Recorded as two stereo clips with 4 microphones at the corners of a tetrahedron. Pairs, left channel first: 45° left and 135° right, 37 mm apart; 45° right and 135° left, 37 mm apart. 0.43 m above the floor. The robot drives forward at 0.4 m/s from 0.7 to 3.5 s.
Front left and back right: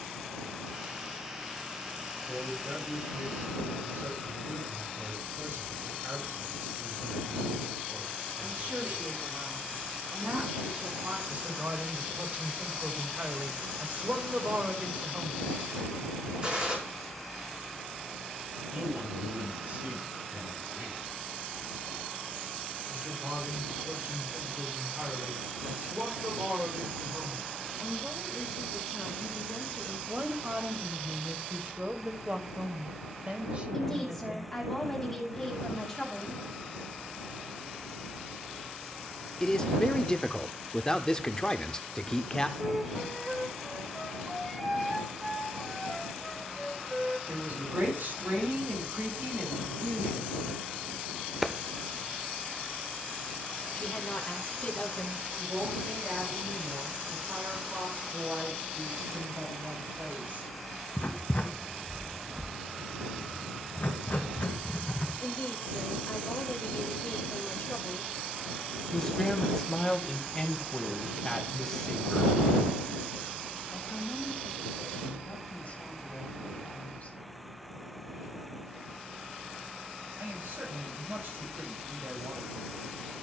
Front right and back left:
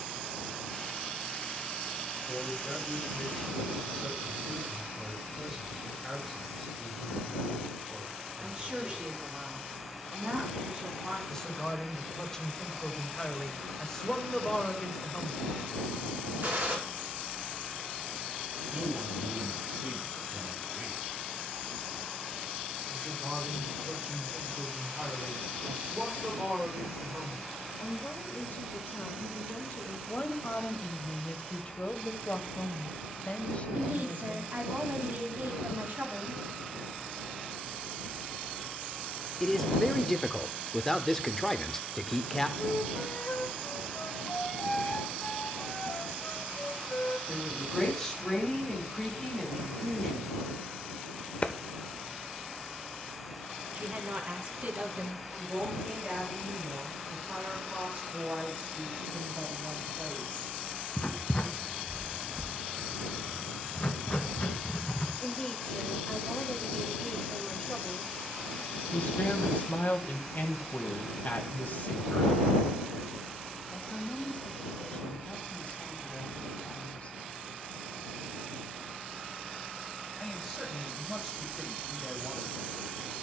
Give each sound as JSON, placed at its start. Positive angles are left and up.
{"t": 2.3, "sound": "a man speaking", "azimuth_deg": -135, "distance_m": 6.0}
{"t": 8.4, "sound": "a woman speaking", "azimuth_deg": -165, "distance_m": 5.5}
{"t": 11.3, "sound": "a man speaking", "azimuth_deg": -115, "distance_m": 2.0}
{"t": 16.4, "sound": "a gunshot", "azimuth_deg": 165, "distance_m": 5.0}
{"t": 18.7, "sound": "a man speaking", "azimuth_deg": -175, "distance_m": 6.0}
{"t": 22.9, "sound": "a man speaking", "azimuth_deg": 180, "distance_m": 7.5}
{"t": 27.8, "sound": "a woman speaking", "azimuth_deg": -60, "distance_m": 4.5}
{"t": 30.1, "sound": "a woman speaking", "azimuth_deg": -90, "distance_m": 1.7}
{"t": 33.7, "sound": "a woman speaking", "azimuth_deg": 125, "distance_m": 3.5}
{"t": 39.4, "sound": "a man speaking", "azimuth_deg": 15, "distance_m": 0.7}
{"t": 42.6, "sound": "a flute", "azimuth_deg": -70, "distance_m": 4.0}
{"t": 47.3, "sound": "a woman speaking", "azimuth_deg": -135, "distance_m": 6.0}
{"t": 51.4, "sound": "a clap", "azimuth_deg": -65, "distance_m": 0.9}
{"t": 53.7, "sound": "a woman speaking", "azimuth_deg": 95, "distance_m": 3.0}
{"t": 55.3, "sound": "a woman speaking", "azimuth_deg": 180, "distance_m": 6.5}
{"t": 61.0, "sound": "writing", "azimuth_deg": 5, "distance_m": 1.8}
{"t": 65.2, "sound": "a woman speaking", "azimuth_deg": 20, "distance_m": 1.4}
{"t": 68.9, "sound": "a man speaking", "azimuth_deg": -30, "distance_m": 2.5}
{"t": 73.7, "sound": "a woman speaking", "azimuth_deg": 0, "distance_m": 2.0}
{"t": 80.2, "sound": "a man speaking", "azimuth_deg": -140, "distance_m": 7.5}